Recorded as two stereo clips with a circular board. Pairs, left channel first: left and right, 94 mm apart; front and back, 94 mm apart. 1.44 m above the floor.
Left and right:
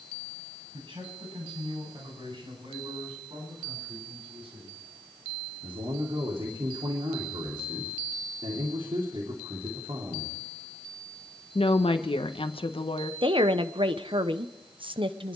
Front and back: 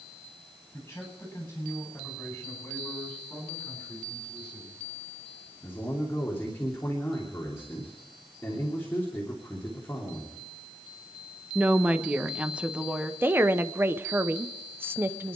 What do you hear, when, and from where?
0.7 s a man speaking: 65° right, 8.5 m; by 4.8 s 75° right, 10.5 m
5.6 s a man speaking: 65° right, 3 m
11.6 s a woman speaking: 100° left, 1.3 m
13.2 s a woman speaking: 115° right, 0.8 m